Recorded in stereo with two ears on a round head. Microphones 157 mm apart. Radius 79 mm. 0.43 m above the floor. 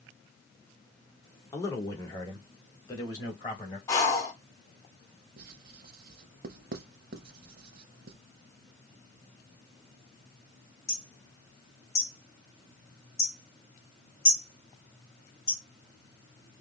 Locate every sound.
1.5 s a man speaking: 20° left (ahead or behind), 1.1 m; by 3.8 s 25° left (ahead or behind), 2 m
3.9 s breathing: 20° left (ahead or behind), 1.0 m
5.4 s writing: 60° right (ahead or behind), 0.5 m
10.9 s hammering: 15° left (ahead or behind), 1.6 m